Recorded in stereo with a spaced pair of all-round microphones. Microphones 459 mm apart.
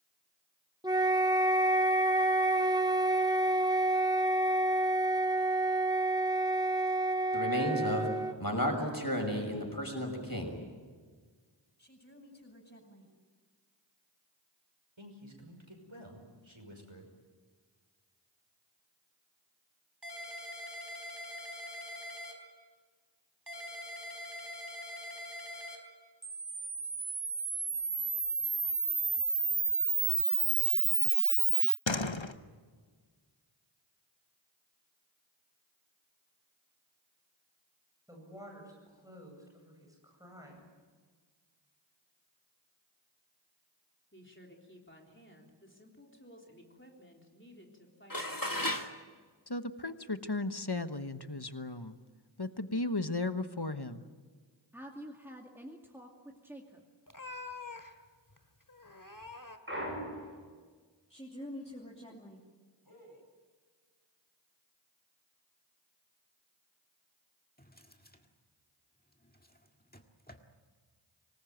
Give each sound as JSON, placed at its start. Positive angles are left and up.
{"t": 0.8, "sound": "a flute", "side_deg": -10, "distance_m": 1.2}
{"t": 7.3, "sound": "a man speaking", "side_deg": 50, "distance_m": 6.0}
{"t": 11.8, "sound": "a woman speaking", "side_deg": 25, "distance_m": 7.5}
{"t": 15.0, "sound": "a man speaking", "side_deg": -85, "distance_m": 6.0}
{"t": 20.0, "sound": "a ringtone", "side_deg": -55, "distance_m": 5.0}
{"t": 26.2, "sound": "a camera shutter", "side_deg": -55, "distance_m": 0.8}
{"t": 31.9, "sound": "a door slam", "side_deg": 75, "distance_m": 1.2}
{"t": 38.1, "sound": "a woman speaking", "side_deg": -5, "distance_m": 9.0}
{"t": 44.1, "sound": "a woman speaking", "side_deg": 25, "distance_m": 3.5}
{"t": 48.1, "sound": "dishes clattering", "side_deg": 45, "distance_m": 1.9}
{"t": 49.5, "sound": "a woman speaking", "side_deg": 55, "distance_m": 1.2}
{"t": 54.7, "sound": "a woman speaking", "side_deg": -5, "distance_m": 2.0}
{"t": 57.1, "sound": "a cat meowing", "side_deg": 45, "distance_m": 1.7}
{"t": 59.7, "sound": "a clunk", "side_deg": -25, "distance_m": 6.5}
{"t": 61.1, "sound": "a woman speaking", "side_deg": 15, "distance_m": 3.0}
{"t": 62.9, "sound": "a man speaking", "side_deg": 50, "distance_m": 7.5}
{"t": 67.6, "sound": "a drawer", "side_deg": 20, "distance_m": 1.7}